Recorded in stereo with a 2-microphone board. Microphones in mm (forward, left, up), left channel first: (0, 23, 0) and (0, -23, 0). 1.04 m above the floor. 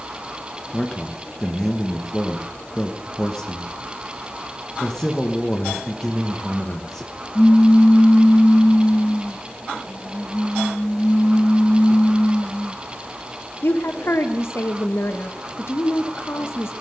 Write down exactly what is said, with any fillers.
Murkoff, demanding a cloak, croaked hoarsely. The Civil War is beginning violence. You have heard me say of the murder, but do you know the cause, Miss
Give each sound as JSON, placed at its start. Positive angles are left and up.
{"t": 0.7, "sound": "a man speaking", "side_deg": 15, "distance_m": 1.3}
{"t": 7.3, "sound": "a pop", "side_deg": 60, "distance_m": 0.7}
{"t": 13.6, "sound": "a woman speaking", "side_deg": 60, "distance_m": 1.1}